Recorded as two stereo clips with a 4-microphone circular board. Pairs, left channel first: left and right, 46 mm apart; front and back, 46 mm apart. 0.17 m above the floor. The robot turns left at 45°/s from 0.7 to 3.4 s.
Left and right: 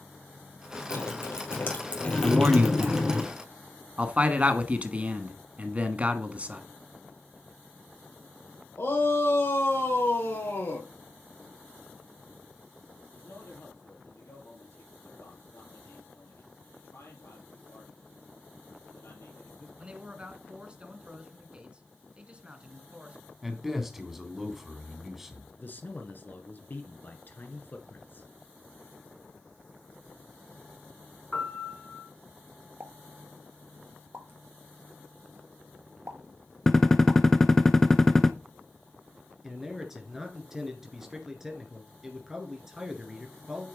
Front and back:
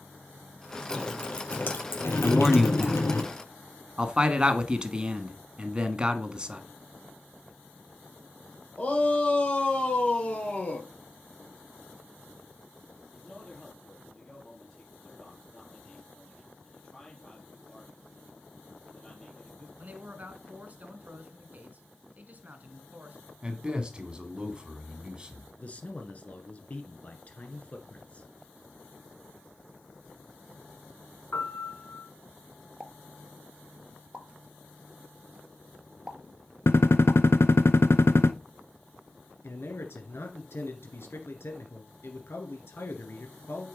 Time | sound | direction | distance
0.9 | dripping | 80° left | 3 m
2.2 | a man speaking | 70° right | 1.2 m
8.8 | a shout | 65° left | 4 m
13.1 | a man speaking | 80° left | 5.5 m
19.8 | a man speaking | 145° right | 1.6 m
23.4 | a man speaking | 160° right | 1.6 m
25.6 | a man speaking | 55° left | 1.8 m
31.3 | a piano | 20° left | 2.5 m
32.8 | a pop | 115° right | 1.0 m
36.7 | a gunshot | 10° left | 0.6 m
39.4 | a man speaking | 10° right | 2 m